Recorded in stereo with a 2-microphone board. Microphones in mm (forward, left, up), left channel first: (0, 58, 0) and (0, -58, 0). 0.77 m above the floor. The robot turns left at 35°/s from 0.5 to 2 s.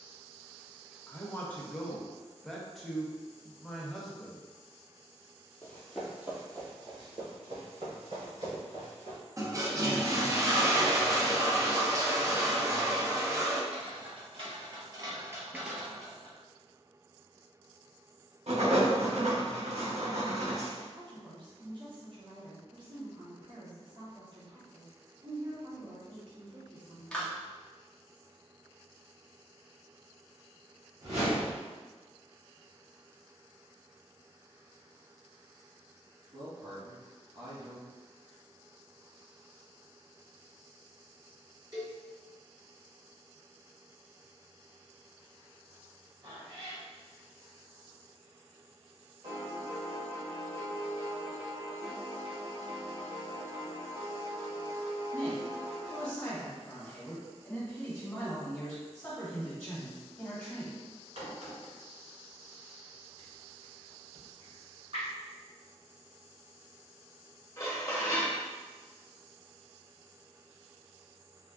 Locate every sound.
1.1 s a man speaking: 35° left, 0.6 m; by 4.4 s straight ahead, 0.6 m
5.6 s running footsteps: 20° left (ahead or behind), 0.8 m; by 9.2 s 75° right (ahead or behind), 2.5 m
9.4 s a toilet flushing: 25° right (ahead or behind), 0.5 m
13.7 s footsteps: 65° right (ahead or behind), 1.5 m; by 16.4 s 15° left (ahead or behind), 1.0 m
18.5 s writing: 65° right (ahead or behind), 0.8 m
21.0 s a woman speaking: 40° right (ahead or behind), 0.9 m
27.1 s a clap: 10° left (ahead or behind), 0.7 m
31.0 s a whoosh: 70° right (ahead or behind), 1.1 m
36.3 s a woman speaking: 55° right (ahead or behind), 1.4 m
41.7 s a cowbell: 35° right (ahead or behind), 1.2 m
46.2 s a cat meowing: 45° right (ahead or behind), 1.4 m
49.2 s a piano: 45° right (ahead or behind), 1.9 m
55.1 s a man speaking: 15° left (ahead or behind), 1.3 m
61.2 s a crack: 65° right (ahead or behind), 1.4 m
67.6 s dishes clattering: 25° left (ahead or behind), 0.8 m